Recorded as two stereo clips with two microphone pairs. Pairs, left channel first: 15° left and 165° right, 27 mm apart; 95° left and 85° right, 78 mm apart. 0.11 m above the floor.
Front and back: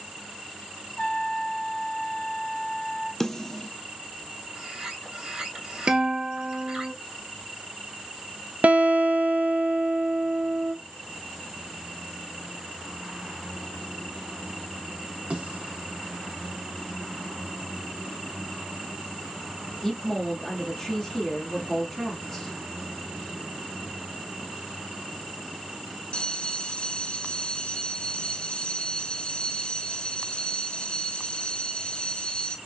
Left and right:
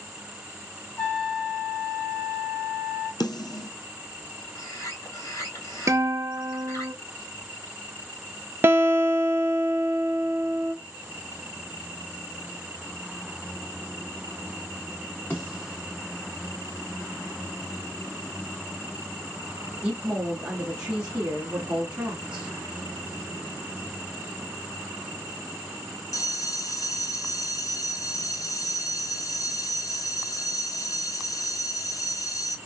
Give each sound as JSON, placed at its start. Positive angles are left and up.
{"t": 1.0, "sound": "a trumpet", "azimuth_deg": 25, "distance_m": 1.7}
{"t": 3.2, "sound": "a snare drum", "azimuth_deg": 85, "distance_m": 0.8}
{"t": 4.5, "sound": "a bird", "azimuth_deg": 130, "distance_m": 2.0}
{"t": 5.9, "sound": "a guitar", "azimuth_deg": -125, "distance_m": 0.8}
{"t": 8.6, "sound": "a guitar", "azimuth_deg": -145, "distance_m": 0.7}
{"t": 15.3, "sound": "a snare drum", "azimuth_deg": 160, "distance_m": 1.5}
{"t": 19.8, "sound": "a woman speaking", "azimuth_deg": -45, "distance_m": 1.1}
{"t": 26.1, "sound": "a bell", "azimuth_deg": 60, "distance_m": 0.7}